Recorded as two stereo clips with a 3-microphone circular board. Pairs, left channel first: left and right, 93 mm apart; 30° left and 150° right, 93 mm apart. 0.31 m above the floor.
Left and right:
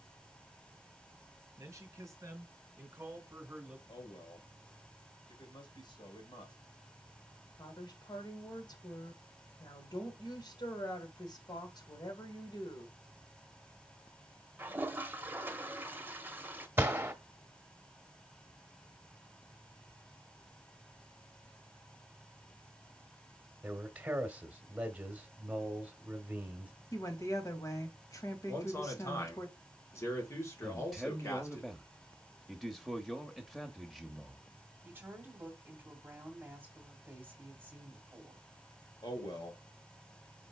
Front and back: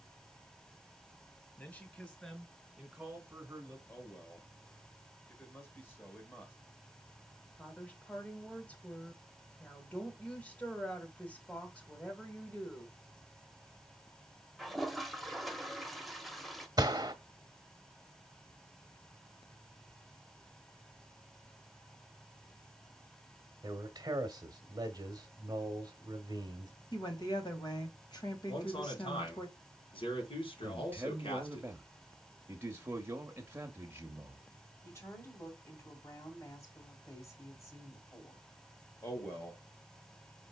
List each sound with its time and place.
1.6 s a man speaking: 40° right, 2.5 m; by 3.8 s 150° right, 1.7 m
3.9 s a man speaking: 90° left, 2 m
7.6 s a woman speaking: 100° left, 1.7 m
14.6 s a toilet flushing: 60° right, 0.9 m
16.8 s a gunshot: 145° right, 1.2 m
23.6 s a man speaking: 155° right, 1.2 m
26.9 s a woman speaking: 50° left, 1.7 m
28.5 s a man speaking: 30° left, 2.5 m
30.6 s a man speaking: straight behind, 0.9 m
34.8 s a woman speaking: 25° right, 2 m
39.0 s a man speaking: 80° left, 2.0 m